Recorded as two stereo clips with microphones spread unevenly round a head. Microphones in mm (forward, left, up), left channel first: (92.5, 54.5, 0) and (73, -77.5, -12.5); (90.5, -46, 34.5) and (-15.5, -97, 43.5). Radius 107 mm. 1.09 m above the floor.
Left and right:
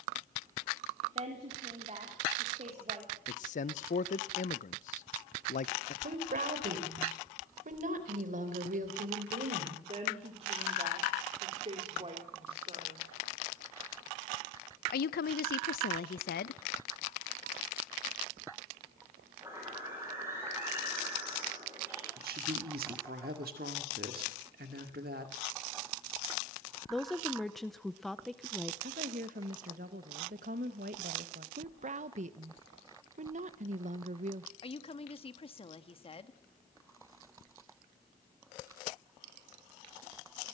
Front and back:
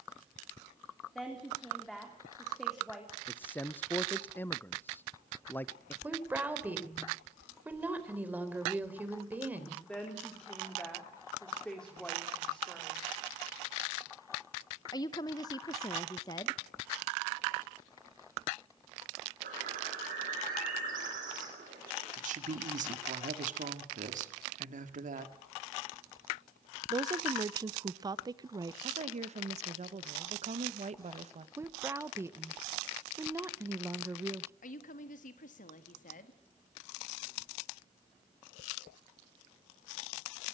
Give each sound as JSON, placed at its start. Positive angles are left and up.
{"t": 1.1, "sound": "a woman speaking", "azimuth_deg": -60, "distance_m": 3.5}
{"t": 3.3, "sound": "a man speaking", "azimuth_deg": 95, "distance_m": 0.5}
{"t": 6.0, "sound": "a woman speaking", "azimuth_deg": -80, "distance_m": 3.5}
{"t": 9.9, "sound": "a woman speaking", "azimuth_deg": -55, "distance_m": 3.5}
{"t": 14.9, "sound": "a woman speaking", "azimuth_deg": 90, "distance_m": 0.5}
{"t": 19.4, "sound": "a bird", "azimuth_deg": 180, "distance_m": 6.5}
{"t": 22.2, "sound": "a woman speaking", "azimuth_deg": -145, "distance_m": 2.0}
{"t": 26.9, "sound": "a woman speaking", "azimuth_deg": 180, "distance_m": 0.6}
{"t": 28.8, "sound": "a woman speaking", "azimuth_deg": -130, "distance_m": 1.3}
{"t": 31.6, "sound": "a woman speaking", "azimuth_deg": -85, "distance_m": 1.0}
{"t": 34.6, "sound": "a woman speaking", "azimuth_deg": 35, "distance_m": 1.5}